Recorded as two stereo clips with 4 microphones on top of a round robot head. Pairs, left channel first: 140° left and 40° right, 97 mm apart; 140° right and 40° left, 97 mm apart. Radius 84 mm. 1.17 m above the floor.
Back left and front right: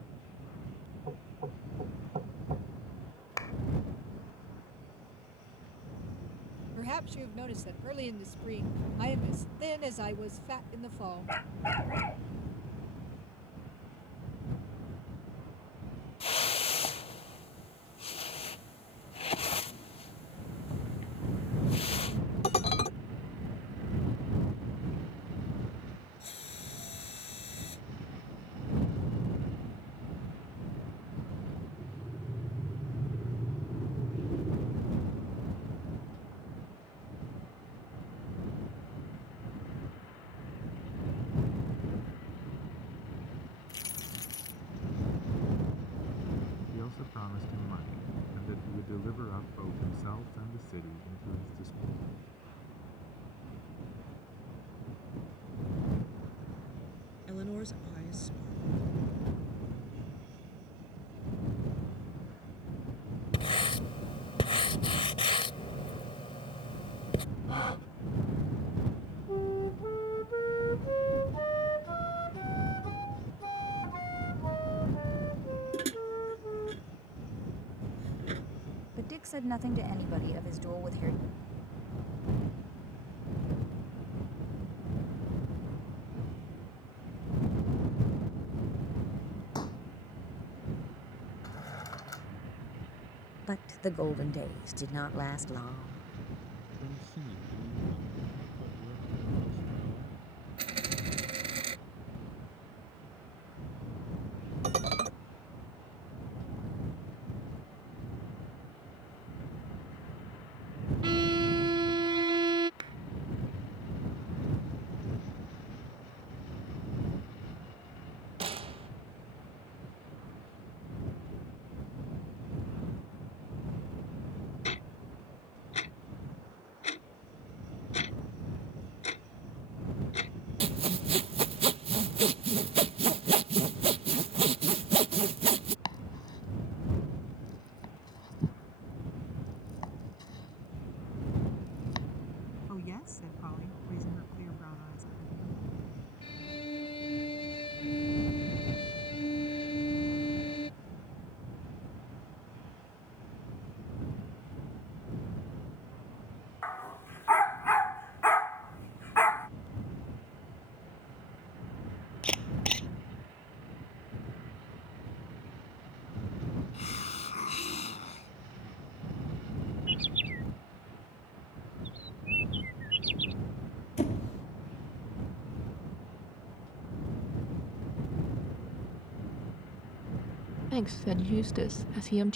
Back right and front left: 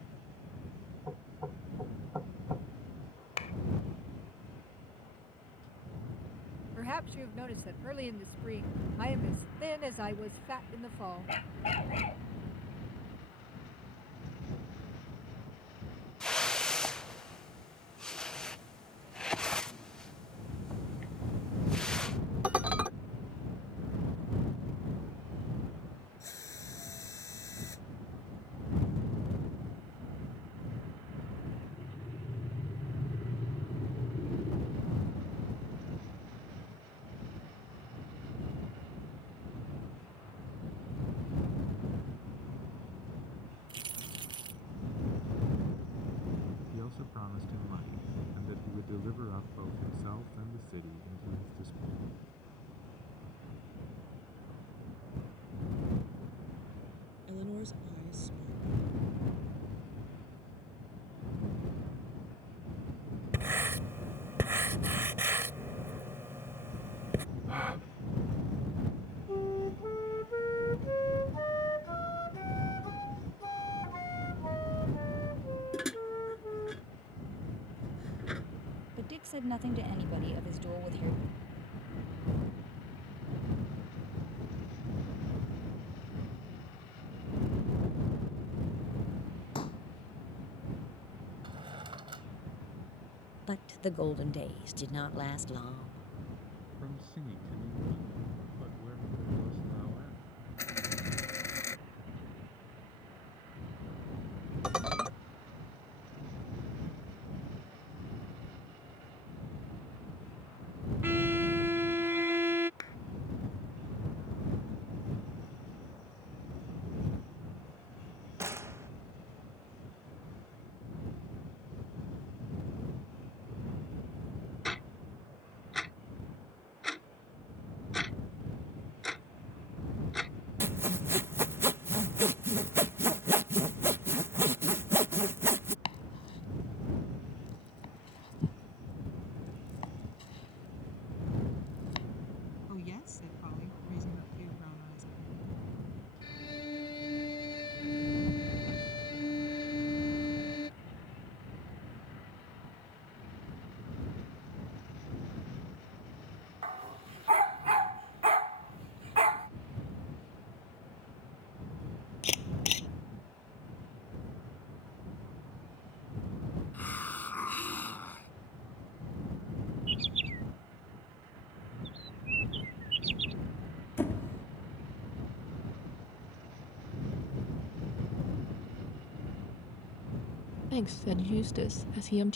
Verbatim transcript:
Perhaps you have noticed that early in the spring, I am as thin as I was fat in the fall. Also promised him money, and that he would deliver up both himself and the city into his dispute. Eleanor's eyes sparkled. Dick said nothing to anybody of his duel with Harry. But the golden days did not last long. From singing, but where Thanks, said Eustace, as he emptied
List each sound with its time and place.
1.1 s knocking: 35° right
3.4 s a clap: 160° right
6.8 s a woman speaking: 30° right
11.3 s a dog barking: 155° right
16.2 s a whoosh: 140° left
22.4 s dishes clattering: 120° left
26.2 s a drill: 160° left
31.7 s breathing: 140° right
43.7 s keys jangling: 85° left
46.7 s a man speaking: 85° left
57.3 s a woman speaking: 55° left
63.3 s writing: 110° left
67.5 s a gasp: 115° left
69.3 s a flute: 175° left
75.7 s dishes clattering: 45° right
79.0 s a woman speaking: 20° left
89.5 s a pop: 175° right
91.4 s a drawer: 85° left
93.5 s a woman speaking: 160° right
96.8 s a man speaking: 40° right
100.6 s a dropped coin: 75° right
104.6 s dishes clattering: 40° right
111.0 s a violin: 20° right
112.8 s a clap: 85° right
118.4 s a gunshot: 20° right
124.7 s ticking: 135° left
130.6 s sawing: 25° right
135.8 s chopping: 170° right
142.7 s a woman speaking: 155° right
146.2 s a violin: 175° left
156.6 s a dog barking: 70° left
162.2 s a camera shutter: 140° right
166.7 s a hiss: 150° left
169.9 s a bird: 35° left
174.0 s a squeak: 150° left
180.7 s a woman speaking: 140° right